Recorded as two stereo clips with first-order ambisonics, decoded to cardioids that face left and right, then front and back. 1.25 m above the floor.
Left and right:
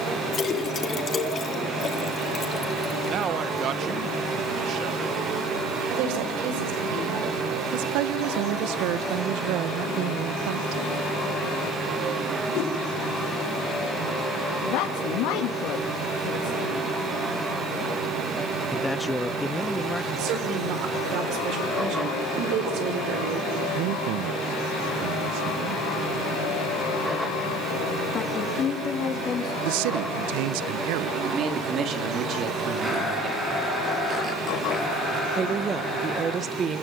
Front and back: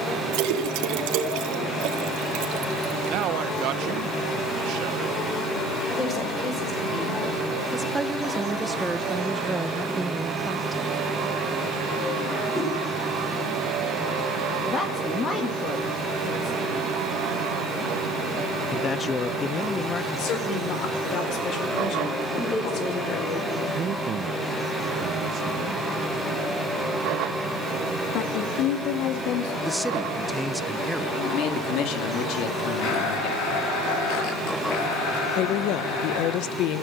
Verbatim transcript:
Now I got you. There's some cases to be had. His pleasure was only disturbed by his row not being in fact. That's mindful. If that's your opinion, Mark? Certainly not. Without special pleasure. He lives to the very The city contains an area. Made the commission on which he had planned. They were young, the eldest being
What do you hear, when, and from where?
0.3 s a splash: 155° left, 1.9 m
3.1 s a man speaking: 145° right, 1.2 m
5.9 s a woman speaking: 75° right, 6.5 m
7.7 s a woman speaking: 100° right, 1.0 m
12.5 s a whoosh: 75° left, 5 m
14.6 s a woman speaking: 70° left, 2 m
18.7 s a man speaking: 20° left, 0.6 m
20.2 s a woman speaking: 45° right, 5 m
22.4 s a woman speaking: 75° right, 4 m
23.8 s a man speaking: 120° right, 0.5 m
28.1 s a woman speaking: 30° left, 2.0 m
29.6 s a man speaking: 95° right, 0.5 m
31.2 s a man speaking: 35° right, 3 m
32.8 s a blender: 15° right, 9 m
35.4 s a woman speaking: 30° right, 1.1 m